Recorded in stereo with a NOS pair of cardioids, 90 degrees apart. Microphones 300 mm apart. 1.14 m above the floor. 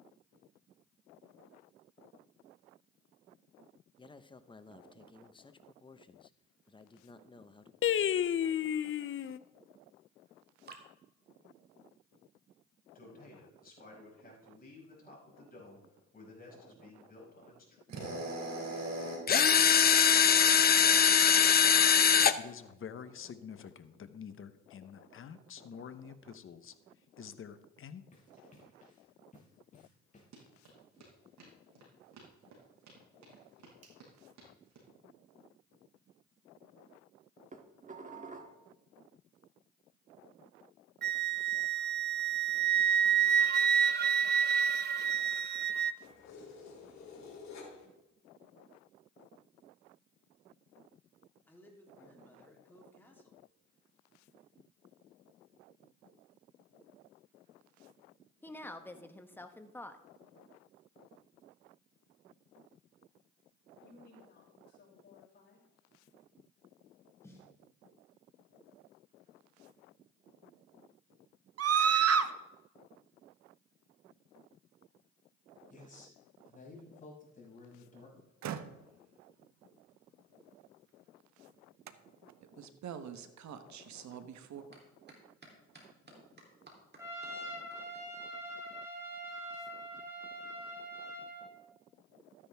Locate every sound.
4.0 s a man speaking: 15° left, 1.0 m
7.8 s singing: 45° left, 0.6 m
10.7 s dripping: 35° right, 1.7 m
12.9 s a man speaking: 30° left, 5.5 m
17.9 s a drill: 60° right, 3.5 m
19.3 s a drill: 30° left, 0.6 m
22.4 s a man speaking: 45° left, 1.0 m
28.1 s running footsteps: 25° left, 4.5 m
30.3 s running footsteps: 65° right, 4.5 m
33.8 s a finger snap: 55° right, 2.5 m
37.5 s dishes clattering: 25° right, 1.5 m
41.0 s a flute: 35° right, 0.5 m
46.0 s keys jangling: 65° left, 3.5 m
51.5 s a man speaking: 5° left, 3.5 m
58.4 s a woman speaking: 5° left, 1.1 m
63.8 s a woman speaking: 35° left, 6.5 m
67.2 s a snare drum: 10° left, 3.5 m
71.6 s a scream: 55° right, 1.1 m
75.7 s a man speaking: 25° left, 6.5 m
78.4 s a door slam: 70° right, 0.8 m
82.4 s a woman speaking: 65° right, 1.2 m
84.7 s a clap: 35° right, 3.5 m
87.0 s a trumpet: 10° right, 6 m